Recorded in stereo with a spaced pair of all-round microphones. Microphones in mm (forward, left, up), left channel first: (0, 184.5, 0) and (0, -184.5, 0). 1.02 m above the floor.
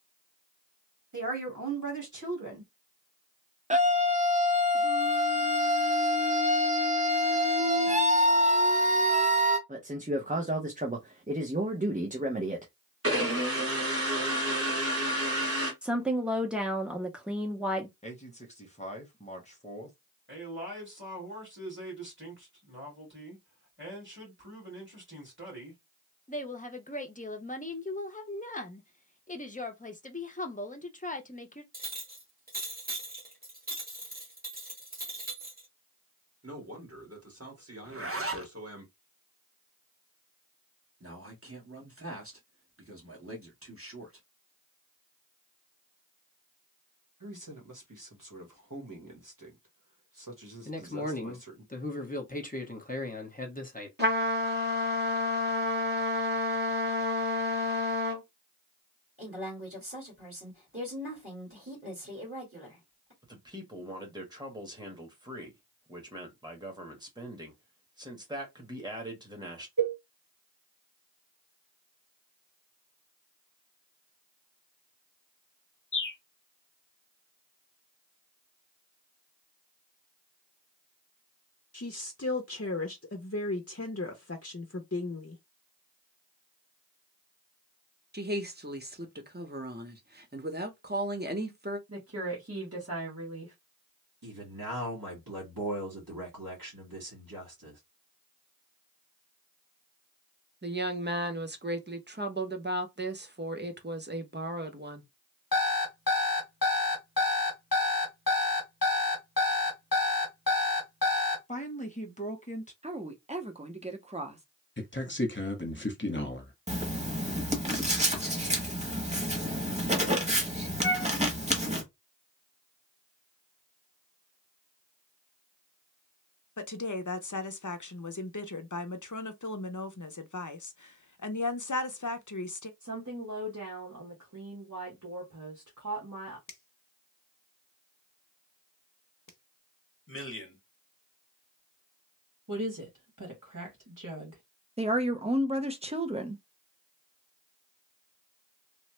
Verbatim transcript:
They are your own brother's children. But since you have caused all this trouble, it is your duty to remedy it. Something low down on the clean white... eighteen sixty-five, March fourth. A live sawhorse is a distinct novelty and should prove an interesting study. They will have a great deal of money and you will have none. It is your place to be humble and to try to make your... No wonder that the South Sea Islands are so am... Now I can't run fast because my legs are too short. Harry said it must be some sort of homing instinct, such as... The next morning, certain... the Hooverville Patriot and Clarion had this idea. In the language of such a person, there's nothing heedlessly irregular. But the people wanted their troubles handled free, which meant by government spending, since that could be added to the national... She still cherished a very tender affection for Bingley. She hastily slipped a cover on it, and without calling any further... The curate heaved a sigh of relief. Even now my blood boils at the recollection of this injustice. The young man was greatly troubled about this, for it was a borrowed one. Finally, he broke into... How are we ever going to get across? A taxi cab and fifty dollars. But today that satisfaction was embittered by Matrona Filimonovna's advice, and the unsatisfactory state... Something low down on the clean white doorpost caught my... Million. What is it but a cracked jug? They are your own brother's children.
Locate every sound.
1.1 s a woman speaking: 50° right (ahead or behind), 2 m
3.7 s a scream: 20° right (ahead or behind), 0.5 m
9.7 s a man speaking: 20° right (ahead or behind), 0.6 m
13.0 s a blender: 40° right (ahead or behind), 1.3 m
15.8 s a woman speaking: 5° right (ahead or behind), 0.5 m
18.0 s a man speaking: 20° left (ahead or behind), 1.1 m
20.3 s a man speaking: 30° right (ahead or behind), 2 m
26.3 s a woman speaking: 20° left (ahead or behind), 0.5 m
31.7 s a clink: 25° right (ahead or behind), 1.4 m
36.4 s a man speaking: 40° right (ahead or behind), 2.0 m
37.9 s a zipper: 35° right (ahead or behind), 0.6 m
41.0 s a man speaking: 35° right (ahead or behind), 1.4 m
47.2 s a man speaking: 55° right (ahead or behind), 1.4 m
50.6 s a man speaking: 20° left (ahead or behind), 1.0 m
54.0 s a trumpet: 25° right (ahead or behind), 1.7 m
59.2 s a woman speaking: 35° right (ahead or behind), 1.9 m
63.2 s a man speaking: 10° right (ahead or behind), 1.2 m
69.8 s a cowbell: 60° right (ahead or behind), 1.0 m
75.9 s a bird: 55° left (ahead or behind), 0.5 m
81.7 s a woman speaking: 40° left (ahead or behind), 0.6 m
88.1 s a woman speaking: 25° right (ahead or behind), 0.7 m
91.9 s a woman speaking: 40° right (ahead or behind), 1.3 m
94.2 s a man speaking: 65° right (ahead or behind), 1.8 m
100.6 s a woman speaking: 30° right (ahead or behind), 0.6 m
105.5 s an alarm clock: 70° left (ahead or behind), 1.0 m
111.5 s a woman speaking: 20° left (ahead or behind), 1.0 m
112.8 s a woman speaking: 20° right (ahead or behind), 0.7 m
114.8 s a man speaking: 30° left (ahead or behind), 1.0 m
116.7 s writing: 20° right (ahead or behind), 0.9 m
120.8 s a flute: 80° left, 0.8 m
126.6 s a woman speaking: 55° left (ahead or behind), 0.6 m
132.8 s a woman speaking: 50° right (ahead or behind), 1.3 m
136.5 s a finger snap: 60° left (ahead or behind), 0.7 m
140.1 s a man speaking: 35° left (ahead or behind), 0.9 m
142.5 s a woman speaking: 55° right (ahead or behind), 1.7 m
144.8 s a woman speaking: 15° right (ahead or behind), 0.5 m